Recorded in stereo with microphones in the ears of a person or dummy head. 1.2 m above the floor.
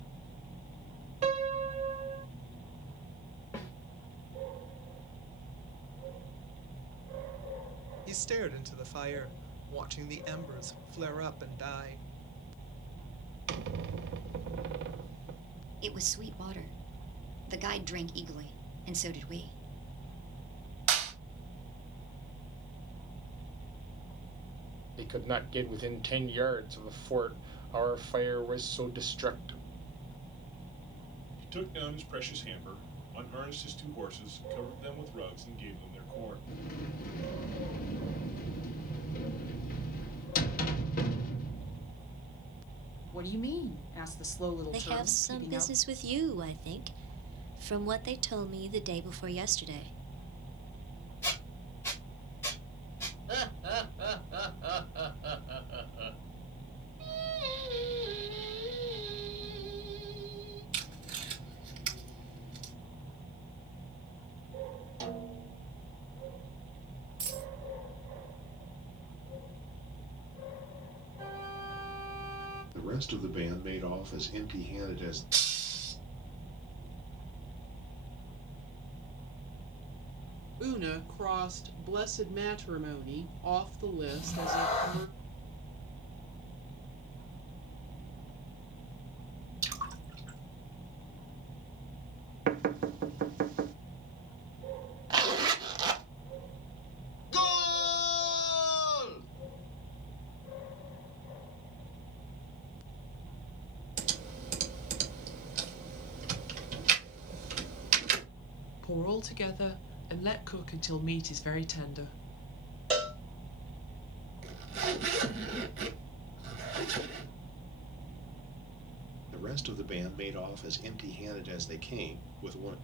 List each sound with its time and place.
1.2 s a piano: 35° right (ahead or behind), 0.6 m
3.5 s a snare drum: 10° left (ahead or behind), 0.8 m
8.1 s a woman speaking: 70° right (ahead or behind), 1.0 m
13.5 s a squeak: 60° right (ahead or behind), 0.6 m
15.8 s a woman speaking: 45° right (ahead or behind), 1.4 m
20.9 s a clap: 40° right (ahead or behind), 4.5 m
25.0 s a man speaking: 20° right (ahead or behind), 0.9 m
31.4 s a man speaking: 40° right (ahead or behind), 3.5 m
36.5 s a sliding door: 45° left (ahead or behind), 1.5 m
43.1 s a woman speaking: 20° left (ahead or behind), 1.8 m
44.7 s a woman speaking: 70° right (ahead or behind), 0.8 m
51.2 s a squeak: 15° left (ahead or behind), 2.5 m
53.3 s laughter: 50° right (ahead or behind), 2.5 m
57.0 s singing: 35° right (ahead or behind), 3.5 m
60.7 s tape being pulled: 30° right (ahead or behind), 4.5 m
65.0 s a snare drum: 15° right (ahead or behind), 3 m
67.2 s a dropped coin: 15° right (ahead or behind), 1.2 m
71.2 s a flute: 15° right (ahead or behind), 1.9 m
72.7 s a man speaking: 30° right (ahead or behind), 2.5 m
75.3 s breaking glass: 15° right (ahead or behind), 3.5 m
80.6 s a woman speaking: 55° right (ahead or behind), 0.9 m
84.1 s a cat meowing: 35° left (ahead or behind), 1.7 m
89.6 s a splash: 15° right (ahead or behind), 4.5 m
92.5 s knocking: 45° right (ahead or behind), 0.8 m
95.1 s a zipper: 25° right (ahead or behind), 1.5 m
97.3 s a shout: 60° left (ahead or behind), 1.9 m
104.0 s typing on a keyboard: 40° right (ahead or behind), 3 m
108.8 s a woman speaking: 80° left, 1.1 m
112.9 s a cowbell: centre (ahead or behind), 0.8 m
114.4 s a zipper: 40° right (ahead or behind), 4.5 m
119.3 s a man speaking: 35° right (ahead or behind), 2 m